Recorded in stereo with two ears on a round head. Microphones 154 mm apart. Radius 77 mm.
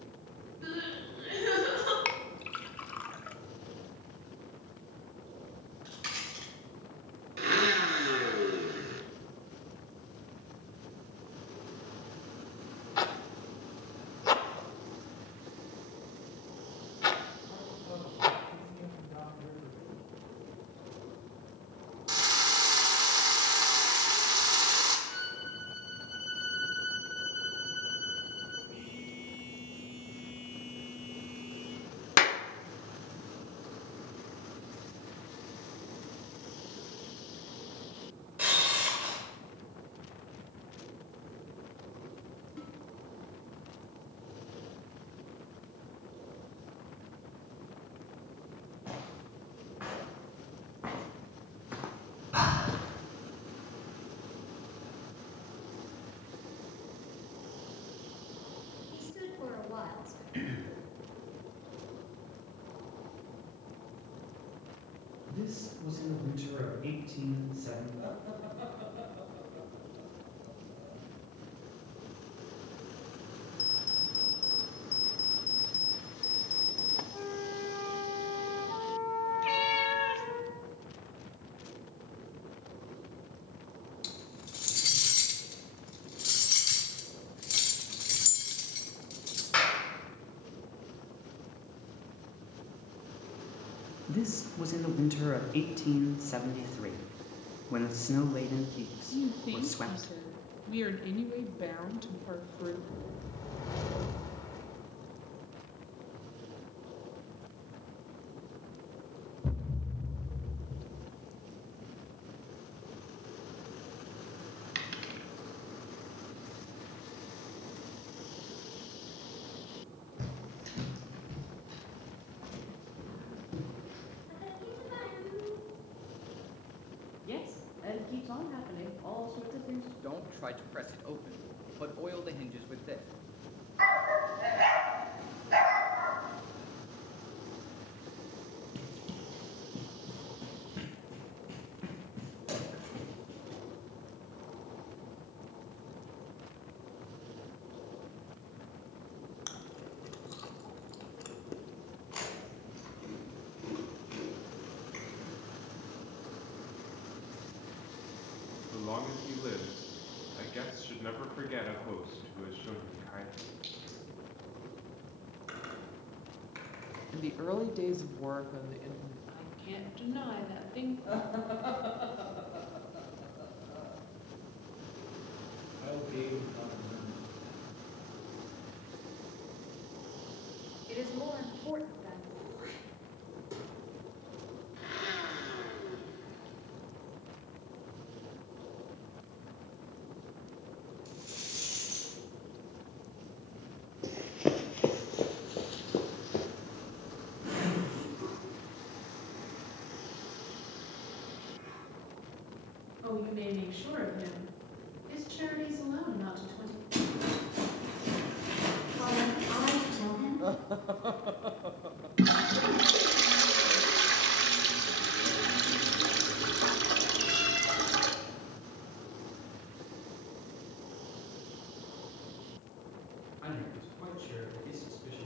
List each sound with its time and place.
0.6 s crying: 75° right (ahead or behind), 3.5 m
2.0 s a clink: 10° left (ahead or behind), 0.6 m
5.5 s a crack: 55° right (ahead or behind), 5 m
7.4 s a blender: 55° right (ahead or behind), 0.9 m
13.0 s a zipper: 20° left (ahead or behind), 0.6 m
17.5 s a man speaking: 50° left (ahead or behind), 2.5 m
22.1 s a drill: 25° right (ahead or behind), 0.9 m
25.1 s a violin: 5° right (ahead or behind), 4 m
28.7 s a phone buzzing: 40° right (ahead or behind), 3.5 m
32.2 s a clap: 50° left (ahead or behind), 0.5 m
38.4 s a camera shutter: 10° right (ahead or behind), 1.6 m
42.6 s a snare drum: 5° left (ahead or behind), 1.7 m
48.9 s footsteps: 10° right (ahead or behind), 3 m; by 52.9 s 5° right (ahead or behind), 0.7 m
52.3 s breathing: 10° right (ahead or behind), 1.3 m
58.9 s a woman speaking: 20° left (ahead or behind), 1.9 m
60.3 s throat clearing: 40° right (ahead or behind), 1.8 m
65.3 s a man speaking: 60° right (ahead or behind), 2.5 m
68.0 s laughter: 55° right (ahead or behind), 3 m
73.6 s an alarm clock: 65° left (ahead or behind), 0.6 m
77.1 s a flute: 5° left (ahead or behind), 5 m
79.4 s a cat meowing: 40° left (ahead or behind), 0.7 m
84.0 s cutlery clinking: 50° left (ahead or behind), 1.2 m
89.5 s a clap: 5° left (ahead or behind), 2.5 m
94.1 s a man speaking: 15° left (ahead or behind), 0.9 m
99.1 s a woman speaking: 25° left (ahead or behind), 0.6 m
102.9 s a whoosh: 20° left (ahead or behind), 0.6 m
109.4 s a thud: 5° right (ahead or behind), 0.5 m
114.8 s a dropped coin: 60° right (ahead or behind), 0.9 m
120.2 s footsteps: 45° right (ahead or behind), 1.5 m; by 124.2 s 15° right (ahead or behind), 3.5 m
124.3 s singing: 85° left, 1.8 m
127.2 s a woman speaking: 15° left (ahead or behind), 1.0 m
130.0 s a man speaking: 10° right (ahead or behind), 0.6 m
133.8 s a dog barking: 60° right (ahead or behind), 2 m
138.8 s running footsteps: 40° right (ahead or behind), 1.0 m; by 143.4 s 15° right (ahead or behind), 4.5 m
142.5 s a splash: 40° right (ahead or behind), 4 m
149.5 s chewing: 20° left (ahead or behind), 0.7 m
152.1 s chewing: 5° left (ahead or behind), 5 m
158.7 s a man speaking: 10° left (ahead or behind), 1.0 m
163.4 s a clink: 65° right (ahead or behind), 4.5 m
165.5 s typing on a keyboard: 20° right (ahead or behind), 2 m
167.1 s a woman speaking: 10° left (ahead or behind), 0.7 m
169.3 s a woman speaking: 35° left (ahead or behind), 1.4 m
171.1 s laughter: 30° left (ahead or behind), 1.5 m
175.8 s a man speaking: 50° right (ahead or behind), 5 m
180.9 s a woman speaking: 5° right (ahead or behind), 1.6 m
182.3 s throat clearing: 20° right (ahead or behind), 1.6 m
184.8 s a blender: 65° left (ahead or behind), 1.1 m
191.1 s a rattle: 25° right (ahead or behind), 3 m
194.0 s running footsteps: 20° right (ahead or behind), 0.6 m; by 196.5 s 45° left (ahead or behind), 1.3 m
196.7 s a zipper: 80° right, 3 m
198.2 s a toilet flushing: 45° right (ahead or behind), 3.5 m
203.0 s a woman speaking: 70° right (ahead or behind), 3 m
206.9 s a rattle: 45° right (ahead or behind), 1.7 m
209.0 s a woman speaking: 5° left (ahead or behind), 2.5 m
210.4 s laughter: 25° right (ahead or behind), 0.5 m
212.2 s a toilet flushing: 65° right (ahead or behind), 0.6 m
217.2 s a cat meowing: 45° right (ahead or behind), 5.5 m
223.4 s a man speaking: 15° left (ahead or behind), 5 m